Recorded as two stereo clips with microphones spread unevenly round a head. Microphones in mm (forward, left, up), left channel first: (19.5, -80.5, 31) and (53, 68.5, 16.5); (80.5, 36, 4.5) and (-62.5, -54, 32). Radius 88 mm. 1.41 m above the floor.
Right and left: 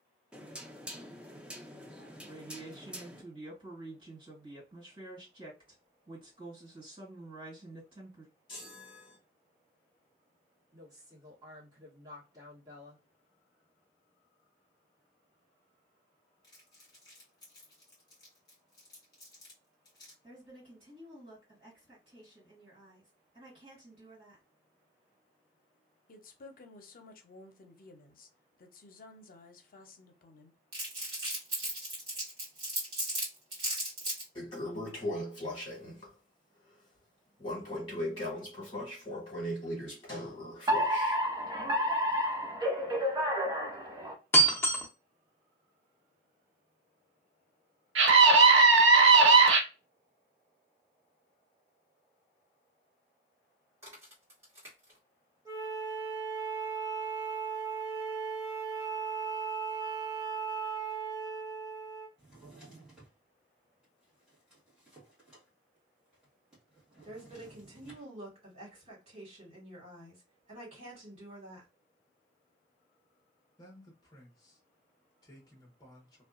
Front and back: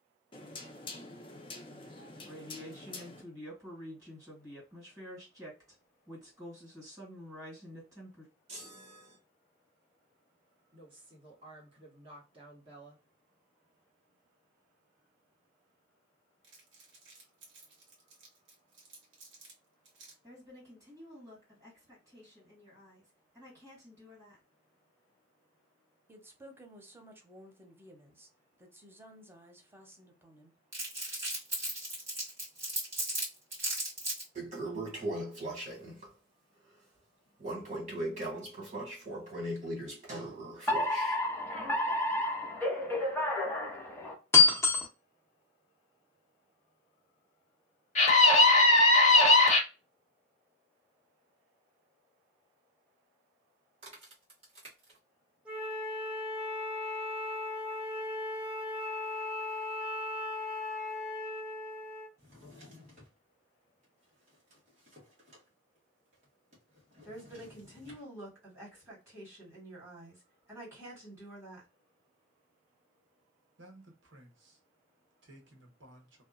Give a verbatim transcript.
Radiation into the upper regions of the atmosphere is checked, which causes a sudden rise in the temperature. No single arm could have knocked down Bella. There's been a continual look of expectation in your eyes, and I can't endure that. He had spoken with so much warmth and vehemence that Suzanne's eyes fastened upon him. The Gerber toilet flushing. one point two eight gallons per flush, four point eight liters per flush. This is a fire alarm. There's been a continual look of expectation in your eyes, and I can't endure that. Then the prince, taking a bunch of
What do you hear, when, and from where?
0.3 s knocking: 10° right, 0.5 m
2.2 s a woman speaking: 140° left, 2.0 m
8.5 s a chime: 145° right, 1.3 m
10.7 s a woman speaking: 150° left, 1.4 m
16.4 s crumpling: 170° right, 1.3 m
20.2 s a woman speaking: 140° left, 2.0 m
26.1 s a woman speaking: 70° right, 0.7 m
30.7 s crumpling: 135° left, 1.7 m
34.4 s a toilet flushing: 150° right, 1.4 m
40.7 s a fire alarm: 80° left, 0.9 m
44.3 s breaking glass: 50° right, 0.6 m
48.0 s a scream: 85° left, 1.1 m
53.8 s a crack: 150° left, 1.4 m
55.5 s a flute: 145° left, 0.7 m
62.2 s a drawer: 165° left, 1.2 m
67.0 s a woman speaking: 135° left, 1.7 m
73.6 s a man speaking: 170° right, 1.1 m